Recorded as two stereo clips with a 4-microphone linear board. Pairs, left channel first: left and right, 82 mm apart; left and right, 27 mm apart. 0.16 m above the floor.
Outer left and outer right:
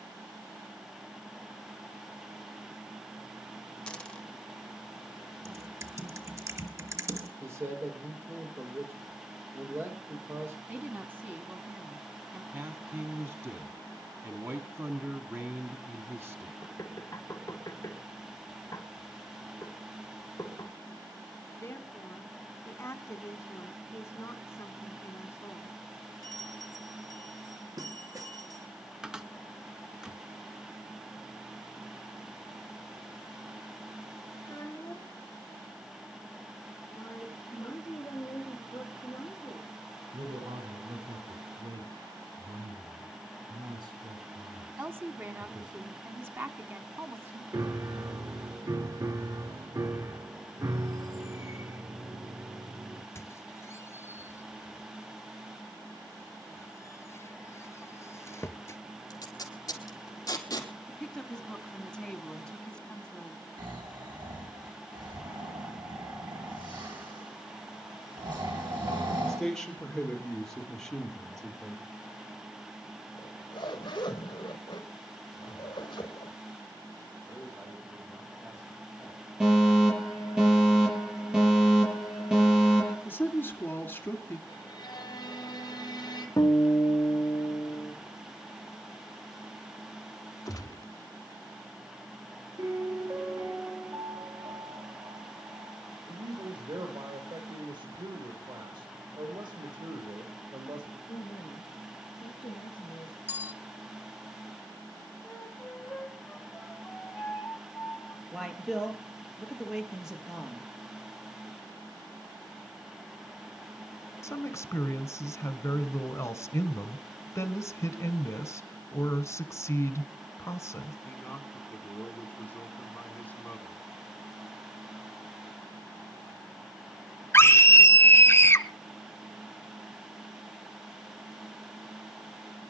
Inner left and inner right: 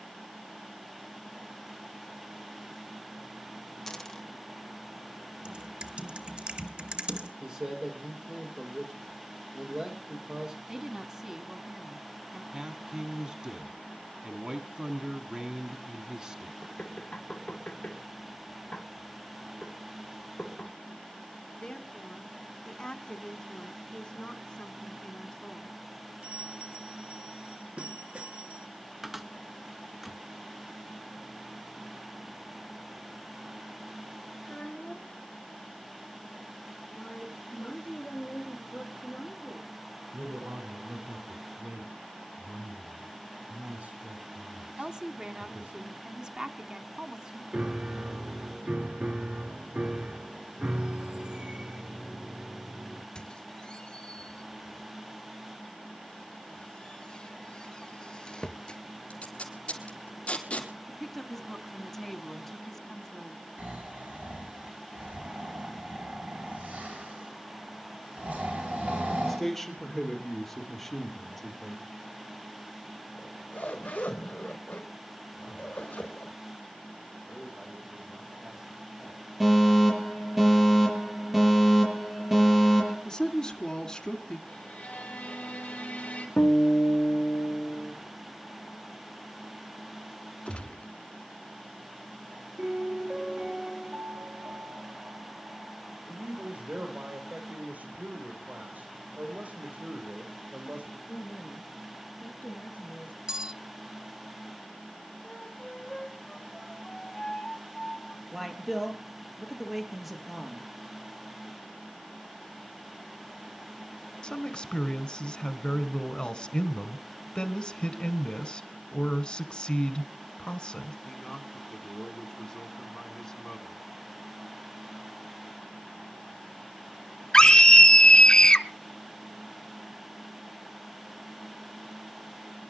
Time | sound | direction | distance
3.9 | a dropped coin | 10° left (ahead or behind) | 2.0 m
5.5 | typing on a keyboard | 40° right (ahead or behind) | 2 m
7.4 | a man speaking | 30° right (ahead or behind) | 6 m
10.7 | a woman speaking | 20° right (ahead or behind) | 1.3 m
12.5 | a man speaking | 25° right (ahead or behind) | 1.3 m
16.6 | knocking | 45° left (ahead or behind) | 2.5 m
21.6 | a woman speaking | 30° left (ahead or behind) | 1.6 m
26.2 | a bell | 45° right (ahead or behind) | 1.8 m
29.0 | a cupboard door | 5° right (ahead or behind) | 0.9 m
34.4 | a child speaking | 15° left (ahead or behind) | 6 m
36.9 | a woman speaking | 30° left (ahead or behind) | 5.5 m
40.1 | a man speaking | 70° right (ahead or behind) | 5 m
44.8 | a woman speaking | 25° right (ahead or behind) | 1.2 m
47.5 | a piano | 45° right (ahead or behind) | 0.7 m
53.1 | a squeak | 35° left (ahead or behind) | 0.5 m
59.1 | tape being pulled | 45° left (ahead or behind) | 4 m
60.9 | a woman speaking | 10° left (ahead or behind) | 1.2 m
63.6 | snoring | 70° right (ahead or behind) | 7 m
69.2 | a man speaking | 5° left (ahead or behind) | 4.5 m
73.2 | a zipper | 65° left (ahead or behind) | 5.5 m
77.3 | a man speaking | 30° right (ahead or behind) | 8 m
79.4 | a fire alarm | 10° right (ahead or behind) | 7.5 m
83.0 | a man speaking | 25° left (ahead or behind) | 2 m
84.5 | a violin | 55° left (ahead or behind) | 5 m
86.4 | a guitar | 45° left (ahead or behind) | 2 m
90.5 | a gunshot | 45° left (ahead or behind) | 0.8 m
92.6 | a piano | 50° right (ahead or behind) | 3.5 m
96.1 | a man speaking | 70° right (ahead or behind) | 3.5 m
101.1 | a woman speaking | 70° left (ahead or behind) | 3 m
103.3 | a bell | 25° right (ahead or behind) | 1.7 m
105.2 | a flute | 15° left (ahead or behind) | 5.5 m
108.3 | a man speaking | 5° right (ahead or behind) | 3.5 m
114.2 | a man speaking | 35° left (ahead or behind) | 1.3 m
121.0 | a man speaking | 20° left (ahead or behind) | 1.6 m
127.3 | a scream | 30° left (ahead or behind) | 1.5 m